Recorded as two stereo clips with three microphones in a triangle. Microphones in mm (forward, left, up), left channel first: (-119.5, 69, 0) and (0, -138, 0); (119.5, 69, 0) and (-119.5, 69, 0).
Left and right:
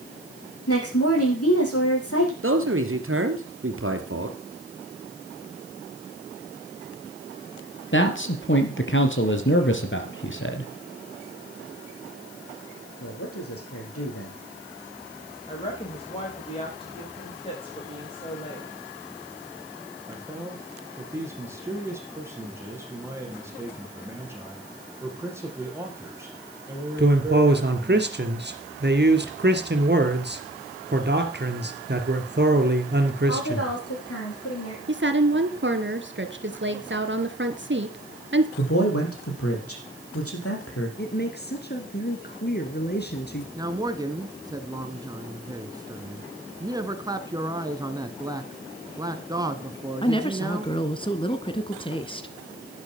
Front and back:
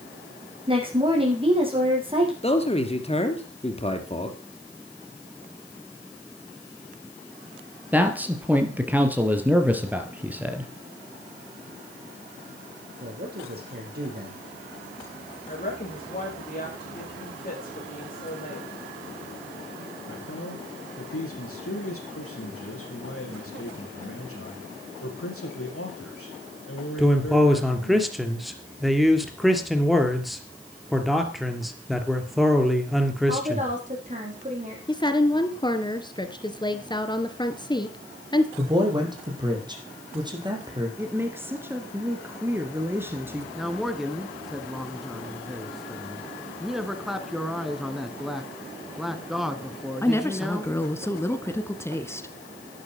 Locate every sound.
0.7 s a woman speaking: 115° left, 7 m
2.4 s a man speaking: 60° right, 3 m
7.9 s a man speaking: 100° left, 3 m
13.0 s a man speaking: 135° left, 5.5 m
15.5 s a woman speaking: 55° left, 9 m
20.1 s a man speaking: 20° left, 6.5 m
27.0 s a man speaking: 90° right, 3 m
33.3 s a woman speaking: 120° left, 8.5 m
34.9 s a woman speaking: 65° right, 2 m
38.6 s a man speaking: 110° left, 6 m
41.0 s a woman speaking: 100° left, 1.9 m
43.6 s a man speaking: 95° right, 1.6 m
50.0 s a woman speaking: 70° left, 1.3 m